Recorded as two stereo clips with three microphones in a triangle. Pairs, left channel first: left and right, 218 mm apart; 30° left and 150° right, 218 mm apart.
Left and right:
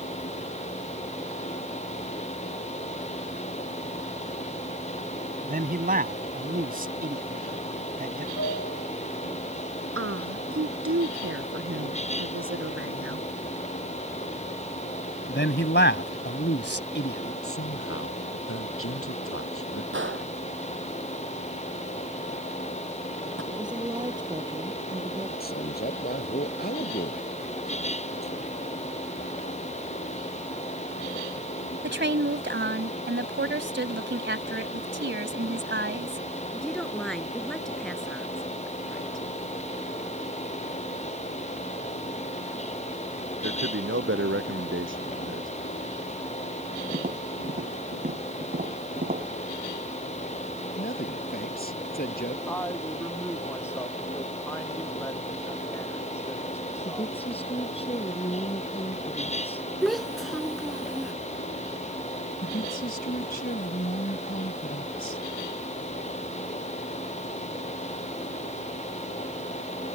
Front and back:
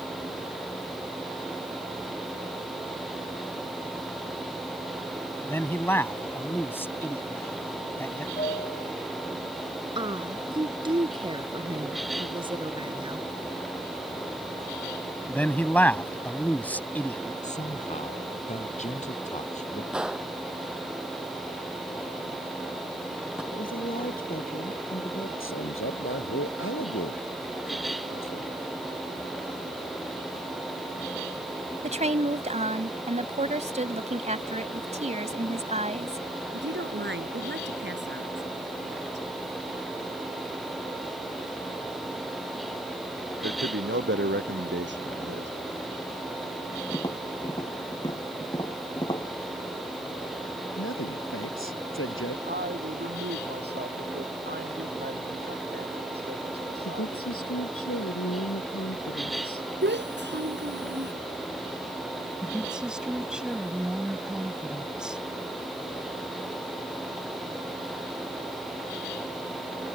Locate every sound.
5.4 s a man speaking: 50° right
8.4 s a piano: 85° left
9.9 s a woman speaking: 80° right
15.3 s a man speaking: 110° left
17.4 s a man speaking: 85° left
19.9 s a gunshot: 65° right
23.5 s a woman speaking: 20° right
25.4 s a man speaking: 50° left
31.8 s a woman speaking: 100° right
36.5 s a woman speaking: straight behind
43.4 s a man speaking: 115° right
46.9 s tapping: 40° right
50.8 s a man speaking: 45° left
52.5 s a woman speaking: 170° left
56.9 s a woman speaking: 25° left
59.8 s a child speaking: straight behind
62.4 s a woman speaking: 125° left